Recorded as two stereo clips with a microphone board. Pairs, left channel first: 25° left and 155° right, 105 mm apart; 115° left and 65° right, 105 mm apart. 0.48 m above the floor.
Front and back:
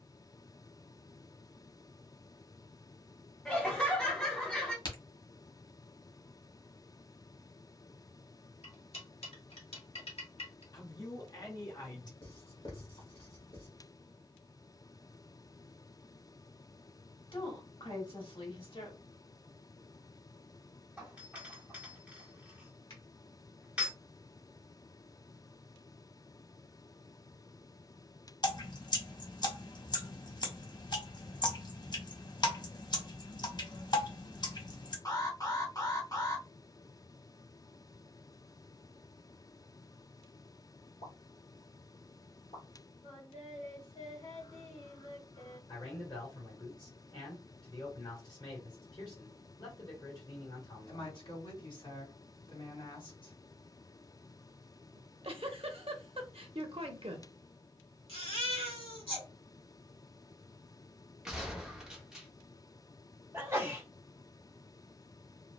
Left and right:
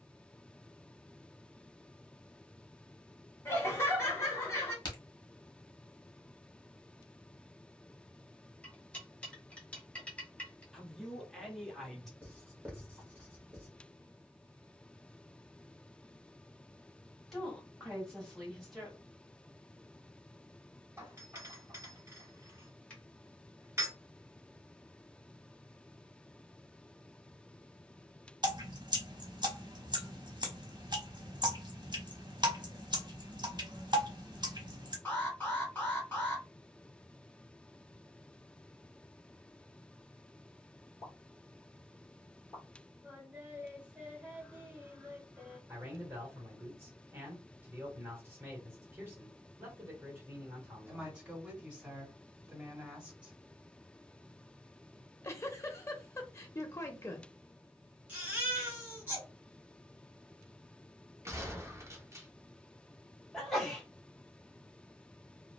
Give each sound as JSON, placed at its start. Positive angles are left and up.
{"t": 3.5, "sound": "laughter", "azimuth_deg": 90, "distance_m": 1.1}
{"t": 4.8, "sound": "a crack", "azimuth_deg": 65, "distance_m": 1.4}
{"t": 8.6, "sound": "cutlery clinking", "azimuth_deg": 35, "distance_m": 1.1}
{"t": 10.7, "sound": "a man speaking", "azimuth_deg": 25, "distance_m": 0.9}
{"t": 12.2, "sound": "writing", "azimuth_deg": 5, "distance_m": 1.3}
{"t": 17.3, "sound": "a woman speaking", "azimuth_deg": 25, "distance_m": 1.8}
{"t": 21.0, "sound": "a doorbell", "azimuth_deg": -95, "distance_m": 1.4}
{"t": 22.9, "sound": "a finger snap", "azimuth_deg": 35, "distance_m": 1.7}
{"t": 28.4, "sound": "dripping", "azimuth_deg": -25, "distance_m": 0.6}
{"t": 35.0, "sound": "an alarm", "azimuth_deg": 55, "distance_m": 2.0}
{"t": 41.0, "sound": "a pop", "azimuth_deg": 20, "distance_m": 1.5}
{"t": 43.0, "sound": "singing", "azimuth_deg": 10, "distance_m": 1.7}
{"t": 45.7, "sound": "a man speaking", "azimuth_deg": -10, "distance_m": 1.3}
{"t": 50.9, "sound": "a woman speaking", "azimuth_deg": 10, "distance_m": 2.0}
{"t": 55.0, "sound": "a giggle", "azimuth_deg": 175, "distance_m": 0.6}
{"t": 58.1, "sound": "a baby crying", "azimuth_deg": 5, "distance_m": 1.8}
{"t": 61.2, "sound": "a gunshot", "azimuth_deg": -80, "distance_m": 0.8}
{"t": 63.3, "sound": "a sneeze", "azimuth_deg": -165, "distance_m": 1.5}